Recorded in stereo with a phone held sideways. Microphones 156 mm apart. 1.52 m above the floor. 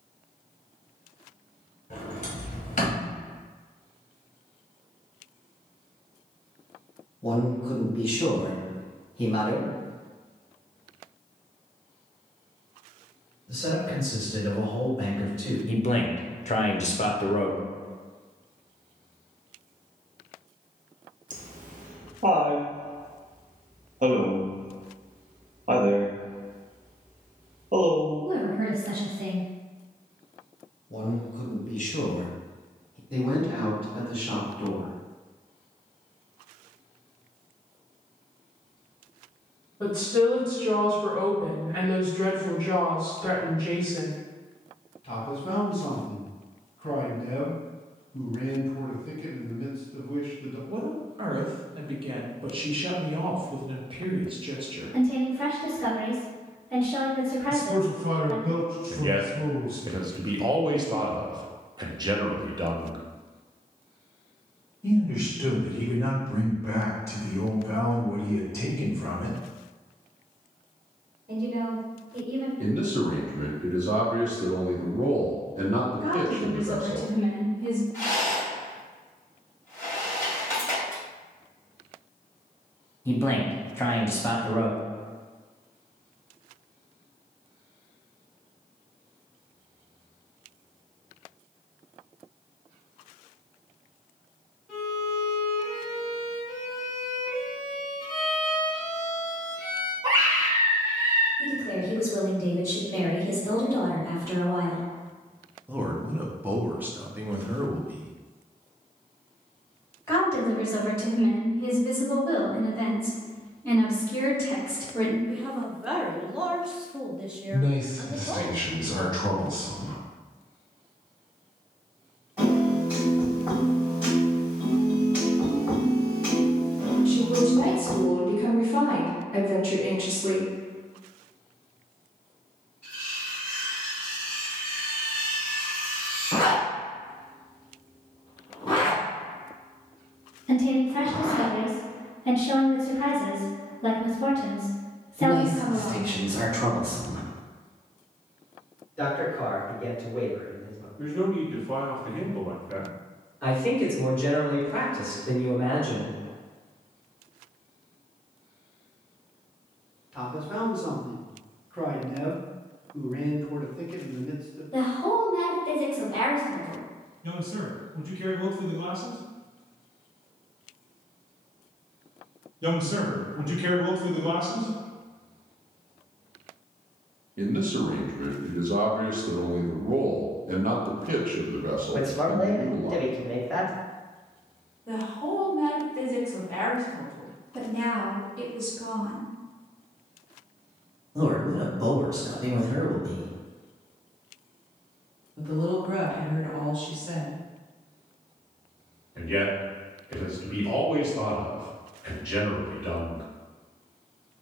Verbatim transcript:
One couldn't be sure, he muttered. The setup consisted of a whole bank of two. He blinked, trying to spot the rope. Hi. Hello. Hi there. Hello. Whoever heard of such a thing? One couldn't be sure. They went out at the shop door. But still its jaws were open, and those dreadful jaws threatened Jason. Papa's found something, cried Deb, who ran toward a thicket in the midst of which the... What on earth? I began, but she shut me off with an imperious gesture. Containing fresh discoveries, and showing that surprises... Fortified built from yes, schools. It has to be always thought of, and generally done. He understood that he could not bring back to the old valley what he had taken from it. And you know, it even... In this arrangement, it is obvious that only the roll, and not the pitch of the vessel... To the man. His... He blinked, trying to spot the rope. Should marry his elder daughter after a while. Lord, what a bore stopping with her will be. God delivers over to men his visible will in events, an obscure text written. We have a very large school this year. Nice distinctions are troublesome. She will to night school and become refined, I ventured anxiously. Containing fresh discoveries, and showing the surprises, like misfortunes, seldom come along. Distinctions are troublesome. Doctor Carr began to waver in his book. There's no need to fly off the handle like that. I think it's more generally practiced than you imagine. Papa's found something, cried Neb, who ran toward a thicket in the midst of... The whole metaphysics of Aristotle. Young sir, would you care to look through the glasses? Young sir, would you care to look through the glasses? In this arrangement, it is obvious that only the roll and not the pitch of the vessel... But smartly, Debbie can make that. The whole metaphysics of Aristotle. But now it was gone. Lord, what a bore stopping with her will be. But the little grub had heard all she said. And yet, it has to be always thought of, and generally done.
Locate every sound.
1.9 s a sliding door: 50° left (ahead or behind), 0.8 m
7.2 s a man speaking: 35° left (ahead or behind), 1.2 m
13.5 s a man speaking: 20° left (ahead or behind), 1.8 m
15.7 s a man speaking: 45° left (ahead or behind), 0.5 m
21.3 s laughter: 55° right (ahead or behind), 0.7 m
28.2 s a woman speaking: 75° right (ahead or behind), 1.4 m
30.9 s a man speaking: 50° left (ahead or behind), 0.7 m
33.1 s a man speaking: 10° right (ahead or behind), 1.5 m
39.8 s a woman speaking: 25° left (ahead or behind), 1.7 m
45.0 s a man speaking: 35° left (ahead or behind), 1.3 m
50.7 s a woman speaking: 35° right (ahead or behind), 0.7 m
54.9 s a woman speaking: 5° left (ahead or behind), 1.7 m
57.5 s a man speaking: 75° right (ahead or behind), 1.4 m
58.9 s a man speaking: 25° right (ahead or behind), 0.5 m
64.8 s a man speaking: 15° left (ahead or behind), 1.4 m
71.3 s a woman speaking: 75° right (ahead or behind), 1.3 m
72.6 s a man speaking: 55° right (ahead or behind), 1.0 m
76.0 s a woman speaking: 40° left (ahead or behind), 1.8 m
77.9 s a rattle: 15° left (ahead or behind), 2.0 m
83.0 s a man speaking: 15° left (ahead or behind), 0.7 m
94.7 s a violin: 5° right (ahead or behind), 1.5 m
100.0 s a scream: 25° right (ahead or behind), 1.2 m
101.4 s a woman speaking: 15° left (ahead or behind), 1.7 m
105.7 s a man speaking: 15° right (ahead or behind), 0.5 m
110.1 s a woman speaking: 15° left (ahead or behind), 1.6 m
115.2 s a woman speaking: 5° right (ahead or behind), 0.6 m
117.5 s a man speaking: 25° left (ahead or behind), 1.8 m
122.4 s a piano: 10° right (ahead or behind), 1.9 m
127.0 s a woman speaking: 40° left (ahead or behind), 1.5 m
132.8 s cutlery clinking: 10° left (ahead or behind), 1.7 m
136.3 s a zipper: 30° left (ahead or behind), 0.9 m
140.5 s a woman speaking: 40° left (ahead or behind), 1.5 m
145.2 s a man speaking: 15° right (ahead or behind), 1.9 m
149.0 s a man speaking: 5° left (ahead or behind), 1.8 m
151.0 s a man speaking: 5° right (ahead or behind), 1.2 m
153.4 s a man speaking: 10° left (ahead or behind), 1.7 m
160.1 s a man speaking: 5° right (ahead or behind), 1.0 m
164.7 s a woman speaking: 30° left (ahead or behind), 1.2 m
167.2 s a man speaking: 80° right, 1.4 m
172.6 s a man speaking: 30° right (ahead or behind), 1.2 m
177.4 s a man speaking: 60° right (ahead or behind), 0.6 m
181.9 s a man speaking: centre (ahead or behind), 0.9 m
184.9 s a woman speaking: 15° left (ahead or behind), 1.5 m
187.5 s a woman speaking: 20° right (ahead or behind), 1.7 m
191.2 s a man speaking: 25° right (ahead or behind), 1.0 m
195.4 s a woman speaking: 30° right (ahead or behind), 1.1 m
199.2 s a man speaking: 10° right (ahead or behind), 1.7 m